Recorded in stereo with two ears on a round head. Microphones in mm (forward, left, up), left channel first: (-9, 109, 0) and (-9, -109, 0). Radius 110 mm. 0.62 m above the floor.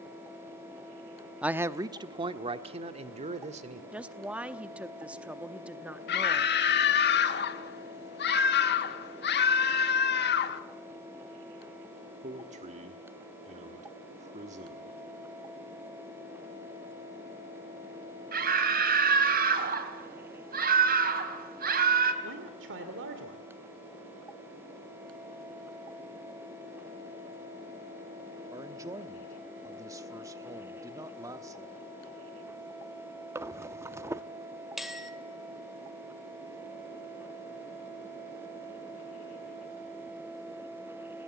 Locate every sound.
1.4 s a man speaking: 5° right (ahead or behind), 0.6 m; by 3.8 s 30° right (ahead or behind), 1.8 m
3.9 s a woman speaking: 5° right (ahead or behind), 0.8 m
6.1 s a scream: 45° left (ahead or behind), 1.3 m
12.2 s a man speaking: 30° right (ahead or behind), 1.3 m
18.3 s a scream: 40° right (ahead or behind), 3 m
22.2 s a man speaking: 50° right (ahead or behind), 2 m
28.5 s a man speaking: 15° right (ahead or behind), 0.9 m
33.4 s breathing: 10° right (ahead or behind), 0.6 m
34.8 s a bell: centre (ahead or behind), 1.8 m